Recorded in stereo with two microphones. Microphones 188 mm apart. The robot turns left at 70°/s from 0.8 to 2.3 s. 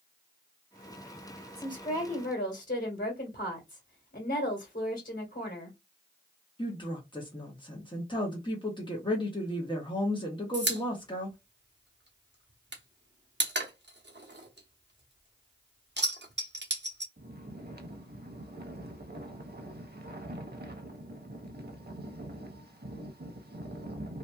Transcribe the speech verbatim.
Some scraggy myrtles stood in broken pots, and nettles flourished in a corner. You drop this nonsense and tell the people to get ready to leave their homes and to go to Moscow.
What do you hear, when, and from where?
1.6 s a woman speaking: 165° left, 1.5 m; by 5.8 s 110° left, 1.5 m
6.6 s a woman speaking: 25° left (ahead or behind), 0.9 m
10.5 s a pop: 60° right (ahead or behind), 0.9 m
17.2 s snoring: 55° right (ahead or behind), 0.6 m